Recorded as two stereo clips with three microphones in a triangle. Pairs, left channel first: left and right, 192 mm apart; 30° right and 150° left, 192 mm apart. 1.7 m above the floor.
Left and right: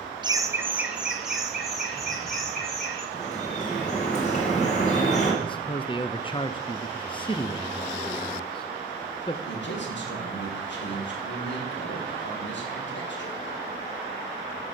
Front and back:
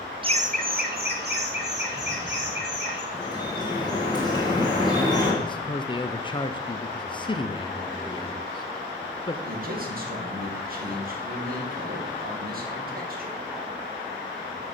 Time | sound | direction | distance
0.2 | laughter | 150° right | 0.7 m
3.1 | dripping | 35° left | 3 m
5.4 | a man speaking | 30° left | 0.5 m
9.4 | a man speaking | 110° left | 2 m